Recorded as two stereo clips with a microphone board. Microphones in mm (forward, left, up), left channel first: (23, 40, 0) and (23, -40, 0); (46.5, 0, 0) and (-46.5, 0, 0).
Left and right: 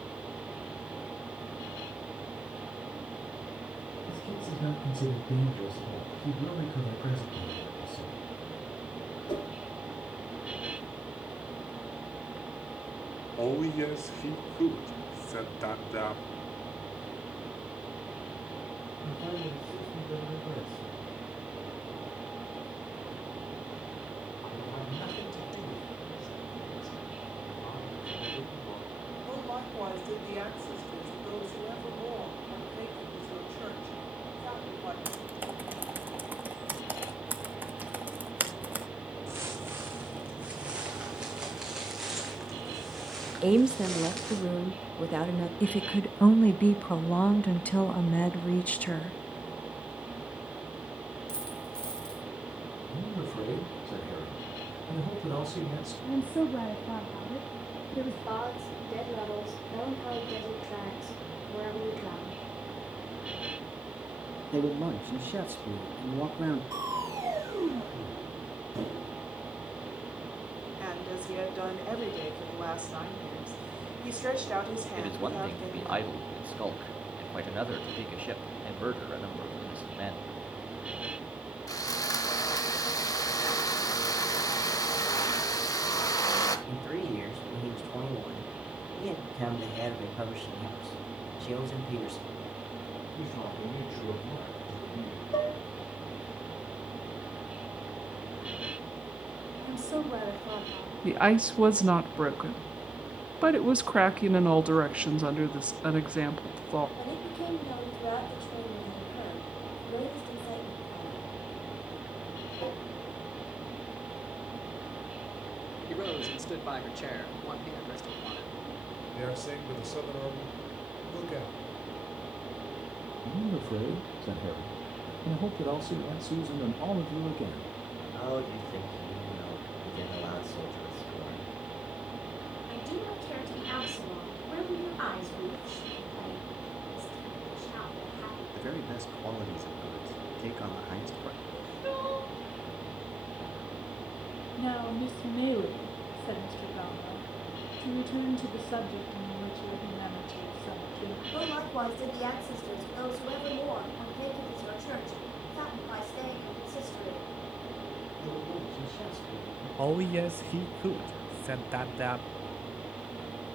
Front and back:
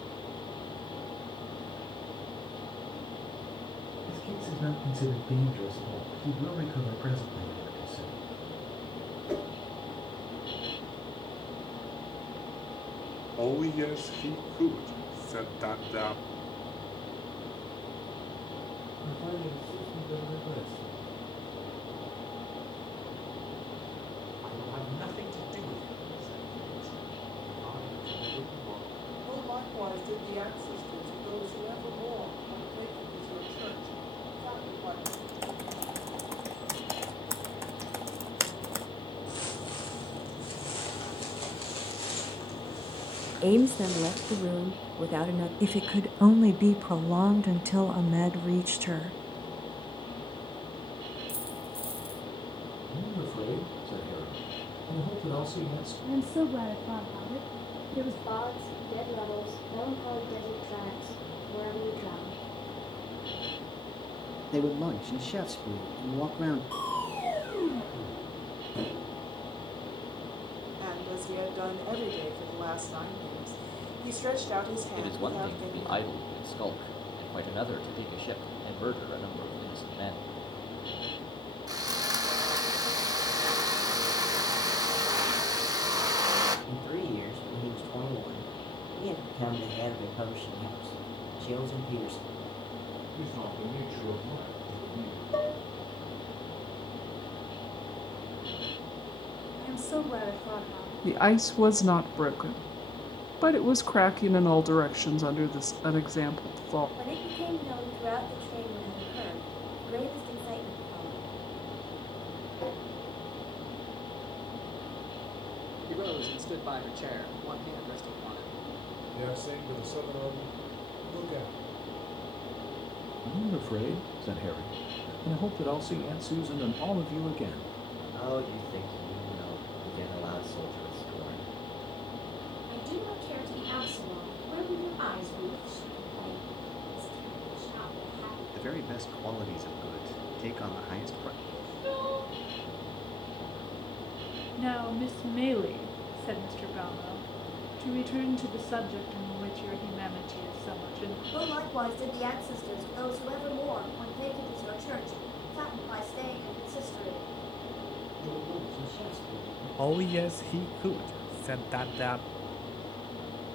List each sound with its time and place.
4.1 s a man speaking: 75° left, 4 m
9.3 s a whoosh: 100° left, 2.5 m
13.4 s a man speaking: 45° left, 1.5 m
19.0 s a man speaking: 10° right, 2.5 m
24.4 s a man speaking: 120° left, 4.5 m
29.3 s a woman speaking: 150° right, 4 m
35.0 s typing on a keyboard: 140° right, 1.0 m
39.3 s footsteps: 35° right, 2.5 m; by 44.4 s 10° left, 4 m
43.4 s a woman speaking: 150° right, 0.8 m
45.6 s a woman speaking: 145° left, 0.7 m
51.3 s a dropped coin: 170° left, 2.5 m
52.9 s a man speaking: 5° right, 4.5 m
56.0 s a woman speaking: 150° left, 1.2 m
58.3 s a woman speaking: straight ahead, 2 m
64.5 s a man speaking: 85° right, 1.1 m
66.7 s crushing: 60° right, 1.4 m
70.8 s a woman speaking: 160° right, 2.5 m
75.0 s a man speaking: 20° right, 1.3 m
81.7 s sawing: 130° left, 1.2 m
86.7 s a man speaking: straight ahead, 2.5 m
93.1 s a man speaking: 140° left, 5 m
95.3 s dishes clattering: 55° left, 1.5 m
99.6 s a woman speaking: 55° right, 2.5 m
101.0 s a woman speaking: 25° right, 0.7 m
107.0 s a woman speaking: 110° left, 3 m
112.6 s tapping: 45° left, 6 m
115.9 s a man speaking: 175° left, 1.6 m
119.2 s a man speaking: straight behind, 3 m
123.2 s a man speaking: 90° right, 1.0 m
128.1 s a man speaking: 40° left, 3.5 m
132.7 s a woman speaking: 170° left, 9.5 m
138.5 s a man speaking: 80° right, 1.2 m
141.4 s crying: 160° right, 7.5 m
144.6 s a woman speaking: 85° left, 1.5 m
151.3 s a woman speaking: 50° left, 6 m
158.2 s a man speaking: 170° left, 5.5 m
159.8 s a man speaking: 50° right, 0.5 m